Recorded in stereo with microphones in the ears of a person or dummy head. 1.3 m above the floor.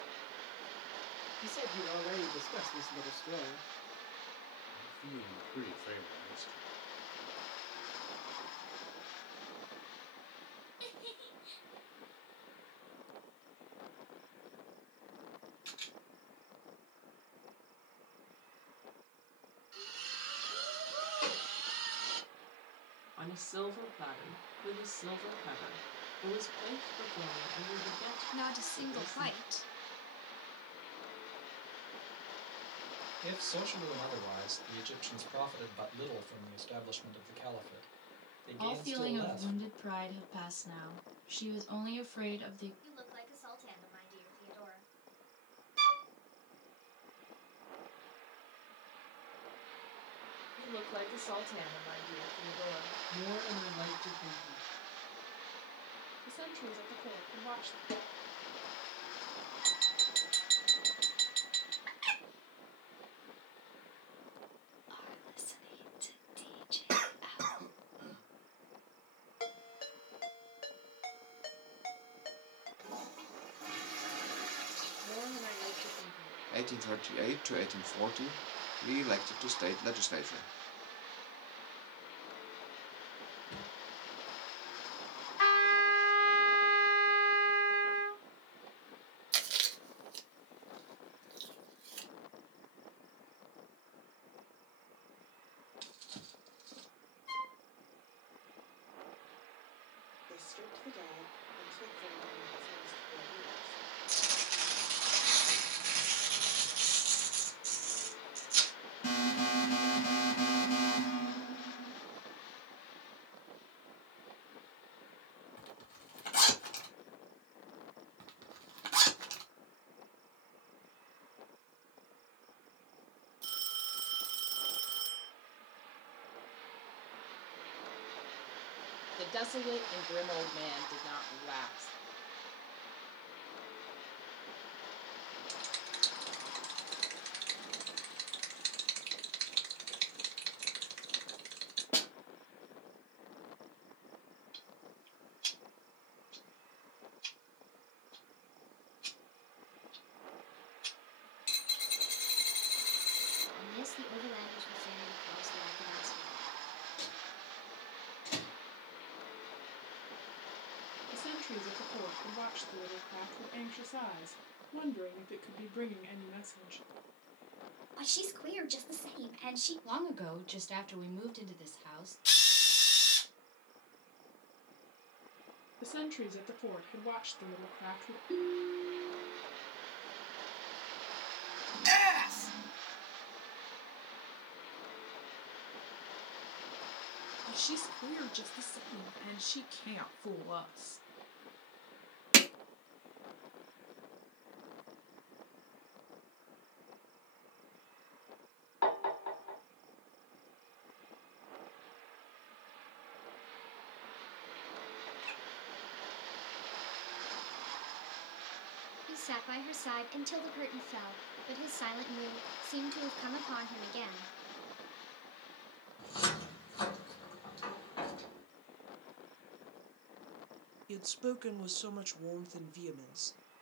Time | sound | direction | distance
1.4 | a man speaking | 25° right (ahead or behind) | 1.6 m
4.7 | a man speaking | 70° left (ahead or behind) | 1.3 m
10.8 | a giggle | 65° left (ahead or behind) | 1.2 m
15.7 | a camera shutter | 20° left (ahead or behind) | 1.4 m
19.7 | a splash | 60° right (ahead or behind) | 1.8 m
21.2 | a gunshot | 50° left (ahead or behind) | 0.9 m
23.2 | a woman speaking | 10° right (ahead or behind) | 1.5 m
28.3 | a woman speaking | 75° left (ahead or behind) | 0.6 m
33.2 | a man speaking | 45° right (ahead or behind) | 1.6 m
38.6 | a woman speaking | 85° left | 1.4 m
42.8 | a woman speaking | 10° left (ahead or behind) | 1.8 m
45.8 | a flute | 45° right (ahead or behind) | 1.1 m
50.6 | a woman speaking | 20° left (ahead or behind) | 1.3 m
53.1 | a woman speaking | 15° right (ahead or behind) | 1.1 m
56.3 | a woman speaking | 20° right (ahead or behind) | 1.4 m
57.9 | a snare drum | 40° left (ahead or behind) | 0.6 m
59.6 | tapping | 5° left (ahead or behind) | 2.0 m
61.9 | a bird | centre (ahead or behind) | 1.9 m
64.9 | whispering | 30° left (ahead or behind) | 0.8 m
66.9 | a cough | 45° right (ahead or behind) | 0.8 m
69.4 | a ringtone | 50° left (ahead or behind) | 0.6 m
72.8 | a toilet flushing | 40° right (ahead or behind) | 1.1 m
75.0 | a woman speaking | 25° right (ahead or behind) | 1.4 m
76.5 | a man speaking | 80° right | 0.9 m
83.5 | a cupboard door | 65° left (ahead or behind) | 1.1 m
85.4 | a trumpet | 70° left (ahead or behind) | 1.4 m
89.3 | chewing | 60° right (ahead or behind) | 0.8 m
95.8 | a drawer | 35° right (ahead or behind) | 1.1 m
97.3 | a flute | 60° left (ahead or behind) | 0.9 m
100.3 | a woman speaking | 10° right (ahead or behind) | 1.2 m
104.1 | tearing paper | 50° right (ahead or behind) | 0.7 m
109.0 | an alarm | 40° left (ahead or behind) | 1.4 m
115.6 | a zipper | 45° left (ahead or behind) | 1.2 m
118.2 | a zipper | 15° right (ahead or behind) | 0.7 m
123.4 | a phone ringing | 40° right (ahead or behind) | 1.5 m
129.2 | a woman speaking | 5° right (ahead or behind) | 0.8 m
135.5 | a finger snap | 60° right (ahead or behind) | 1.9 m
141.9 | a snare drum | 10° left (ahead or behind) | 0.8 m
144.5 | ticking | 20° right (ahead or behind) | 1.4 m
151.5 | a dropped coin | 45° left (ahead or behind) | 1.2 m
153.6 | a woman speaking | 60° right (ahead or behind) | 0.8 m
157.0 | a microwave | 55° left (ahead or behind) | 0.9 m
161.1 | a woman speaking | 40° left (ahead or behind) | 0.8 m
168.0 | a woman speaking | 45° right (ahead or behind) | 1.6 m
169.8 | a woman speaking | 30° right (ahead or behind) | 1.6 m
172.2 | a drill | 60° left (ahead or behind) | 0.5 m
175.8 | a woman speaking | 55° left (ahead or behind) | 0.7 m
178.3 | a ringtone | centre (ahead or behind) | 1.6 m
181.7 | a shout | 55° right (ahead or behind) | 1.1 m
187.4 | a woman speaking | 70° left (ahead or behind) | 0.8 m
192.3 | hammering | 75° right (ahead or behind) | 0.6 m
198.8 | tapping | 70° left (ahead or behind) | 0.7 m
205.1 | a bird | 15° right (ahead or behind) | 1.0 m
209.1 | a woman speaking | 75° right (ahead or behind) | 0.9 m
216.0 | a cupboard door | 30° left (ahead or behind) | 0.5 m
220.9 | a woman speaking | 80° right | 0.6 m